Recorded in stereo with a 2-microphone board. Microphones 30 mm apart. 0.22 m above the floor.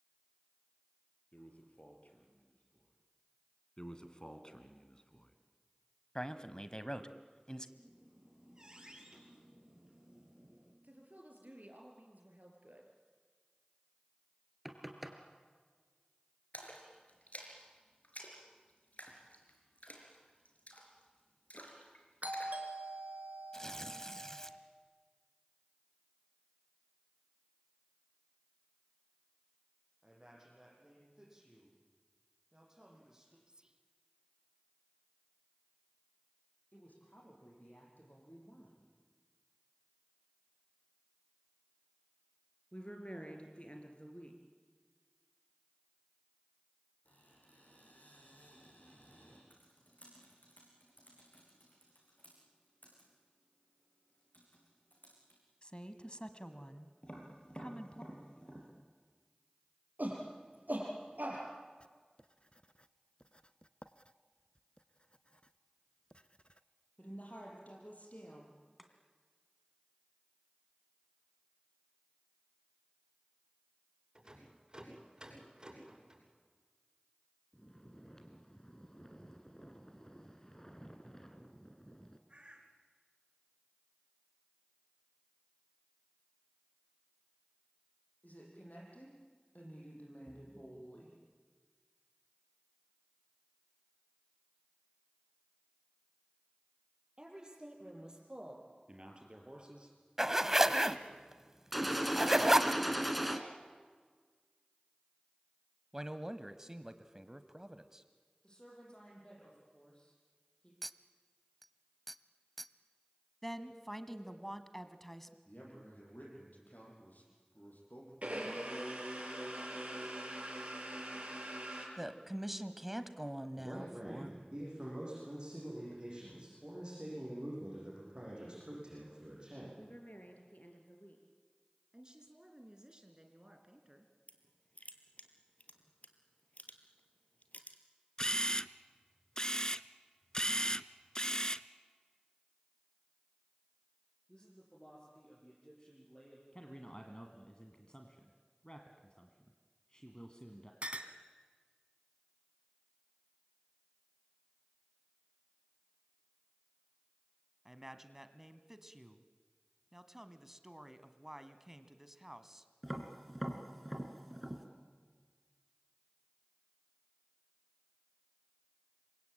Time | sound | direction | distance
1.3 | a man speaking | 55° left (ahead or behind) | 5 m
3.8 | a man speaking | 30° left (ahead or behind) | 2.5 m
6.2 | a man speaking | 25° left (ahead or behind) | 1.2 m
7.8 | a squeak | 25° right (ahead or behind) | 4 m
10.8 | a woman speaking | 70° right (ahead or behind) | 5 m
14.7 | knocking | centre (ahead or behind) | 2.5 m
16.5 | a splash | 55° left (ahead or behind) | 4.5 m
22.2 | a doorbell | 60° right (ahead or behind) | 3.5 m
23.5 | tearing paper | 15° left (ahead or behind) | 1.2 m
30.0 | a man speaking | 20° right (ahead or behind) | 9.5 m
33.5 | whispering | 30° right (ahead or behind) | 1.5 m
36.7 | a woman speaking | 70° left (ahead or behind) | 9.5 m
42.7 | a woman speaking | 40° left (ahead or behind) | 4.5 m
47.0 | a squeak | 75° left (ahead or behind) | 8 m
49.5 | typing on a keyboard | 70° left (ahead or behind) | 8.5 m
55.6 | a woman speaking | 35° left (ahead or behind) | 1.4 m
57.0 | tapping | 35° left (ahead or behind) | 5.5 m
60.0 | a shout | 75° right (ahead or behind) | 5 m
61.8 | writing | 40° left (ahead or behind) | 0.7 m
67.0 | a woman speaking | 60° left (ahead or behind) | 7.5 m
68.8 | chopping | centre (ahead or behind) | 2 m
74.2 | a rattle | 25° right (ahead or behind) | 9 m
77.5 | snoring | 20° left (ahead or behind) | 2.0 m
82.3 | a bird | 40° right (ahead or behind) | 3.5 m
88.2 | a woman speaking | 65° left (ahead or behind) | 10 m
90.3 | a splash | 40° left (ahead or behind) | 4.5 m
97.2 | a woman speaking | 25° right (ahead or behind) | 6 m
98.9 | a man speaking | 35° right (ahead or behind) | 5.5 m
100.2 | a zipper | 15° right (ahead or behind) | 1.0 m
101.7 | a gunshot | centre (ahead or behind) | 1.9 m
105.9 | a man speaking | 20° right (ahead or behind) | 1.0 m
108.4 | a woman speaking | 30° left (ahead or behind) | 10 m
110.8 | a clink | 5° left (ahead or behind) | 0.6 m
113.4 | a woman speaking | 10° left (ahead or behind) | 1.5 m
115.5 | a man speaking | 75° left (ahead or behind) | 9 m
118.2 | a blender | 50° right (ahead or behind) | 5.5 m
122.0 | a woman speaking | 10° right (ahead or behind) | 1.2 m
123.6 | a man speaking | 35° right (ahead or behind) | 10 m
129.8 | a woman speaking | 70° left (ahead or behind) | 3.5 m
131.9 | a woman speaking | 30° right (ahead or behind) | 3.5 m
134.3 | crushing | 60° left (ahead or behind) | 1.8 m
138.2 | a camera shutter | 25° left (ahead or behind) | 0.6 m
144.3 | a man speaking | 40° left (ahead or behind) | 5 m
146.5 | a man speaking | 30° left (ahead or behind) | 1.7 m
150.8 | a clink | 50° right (ahead or behind) | 1.4 m
157.7 | a man speaking | 15° right (ahead or behind) | 1.4 m
162.8 | tapping | centre (ahead or behind) | 3 m